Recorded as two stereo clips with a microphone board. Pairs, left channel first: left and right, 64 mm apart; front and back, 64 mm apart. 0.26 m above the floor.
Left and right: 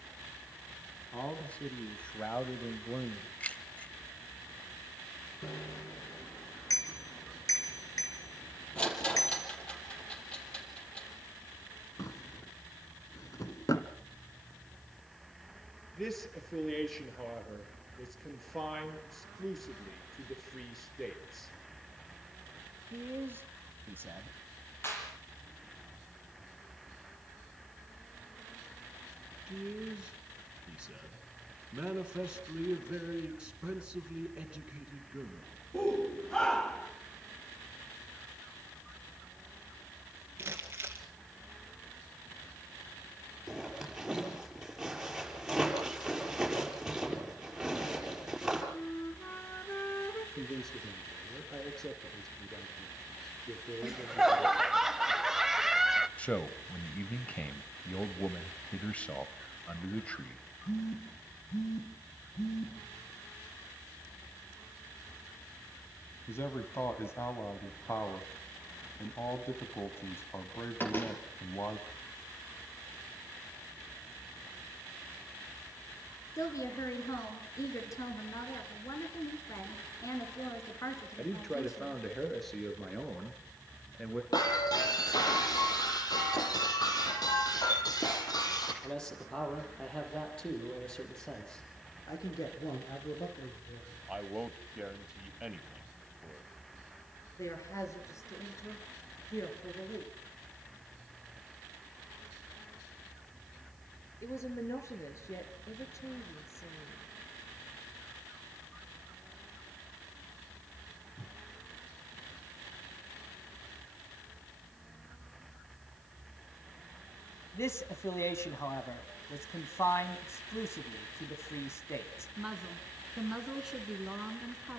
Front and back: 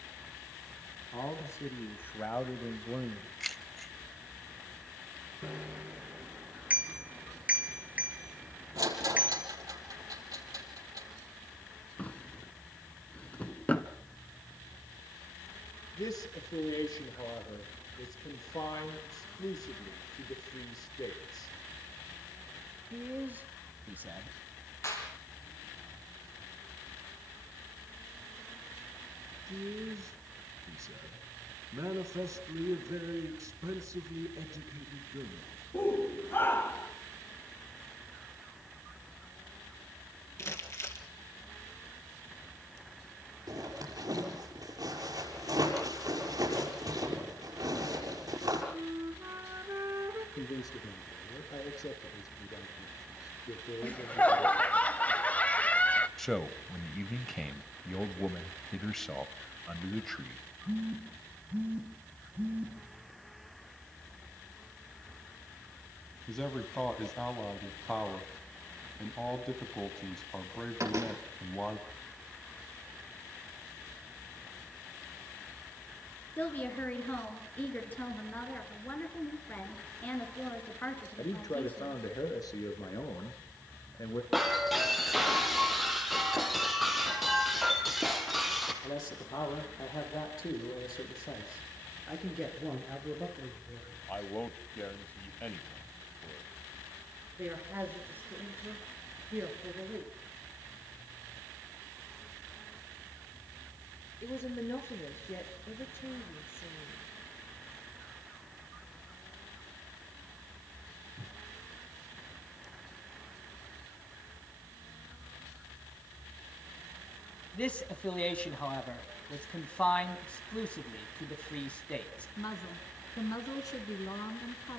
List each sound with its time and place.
1.1 s a man speaking: 25° left, 2 m; by 3.3 s 170° right, 1.0 m
3.4 s keys jangling: 80° left, 0.9 m
5.4 s a bicycle bell: 115° left, 3.5 m
8.8 s a rattle: 165° left, 5 m
12.0 s a drawer: 65° left, 1.6 m
15.9 s a man speaking: straight ahead, 4 m
22.9 s a man speaking: 130° right, 1.3 m
24.8 s a clap: 40° left, 8 m
29.5 s a man speaking: 165° right, 3.5 m
35.7 s a shout: 15° left, 1.4 m
40.4 s crumpling: 35° right, 3.5 m
43.5 s a zipper: 175° right, 7.5 m
48.7 s a flute: 145° left, 1.1 m
50.4 s a man speaking: 5° left, 4 m
53.8 s laughter: 15° right, 1.0 m
56.2 s a man speaking: 75° left, 1.3 m
60.6 s a phone buzzing: 120° left, 6 m
66.3 s a man speaking: 75° left, 1.7 m
70.8 s a door slam: 145° left, 3.5 m
76.4 s a woman speaking: 60° left, 3.5 m
81.2 s a man speaking: 5° left, 4 m
84.3 s breaking glass: 90° left, 4 m
88.8 s a man speaking: 15° left, 7.5 m
92.1 s a man speaking: 95° left, 4.5 m
94.1 s a man speaking: 25° right, 1.3 m
97.4 s a man speaking: 125° left, 5 m
104.2 s a woman speaking: 50° left, 4 m
111.2 s a whoosh: 175° left, 1.9 m
117.5 s a man speaking: 65° left, 2.0 m
122.4 s a woman speaking: 10° right, 3 m